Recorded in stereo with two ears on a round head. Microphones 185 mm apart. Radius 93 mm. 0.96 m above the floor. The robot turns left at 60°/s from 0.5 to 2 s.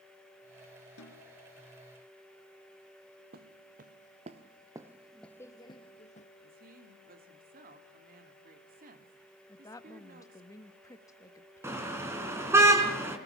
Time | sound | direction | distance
1.0 | a snare drum | 80° left | 3 m
3.3 | footsteps | 50° right (ahead or behind) | 1.6 m
6.4 | a woman speaking | 45° right (ahead or behind) | 2.5 m
9.5 | a woman speaking | 15° left (ahead or behind) | 1.3 m
11.6 | a car horn | 15° right (ahead or behind) | 4 m